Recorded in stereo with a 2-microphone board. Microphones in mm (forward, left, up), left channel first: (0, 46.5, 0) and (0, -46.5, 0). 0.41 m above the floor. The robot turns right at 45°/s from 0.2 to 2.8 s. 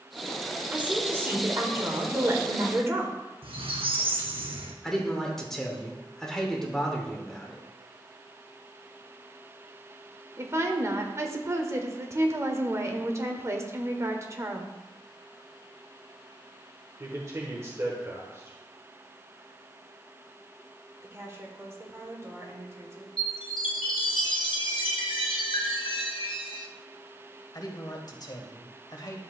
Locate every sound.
0.7 s a woman speaking: 155° right, 1.5 m; by 3.1 s 60° right, 1.5 m
3.4 s a squeak: 75° right (ahead or behind), 1.3 m
4.8 s a man speaking: 5° left (ahead or behind), 1.2 m
10.4 s a woman speaking: 35° right (ahead or behind), 1.0 m
17.0 s a man speaking: 30° right (ahead or behind), 1.4 m
21.0 s a woman speaking: 30° right (ahead or behind), 1.5 m
23.2 s a chime: 65° left (ahead or behind), 1.1 m
27.5 s a man speaking: 45° left (ahead or behind), 1.5 m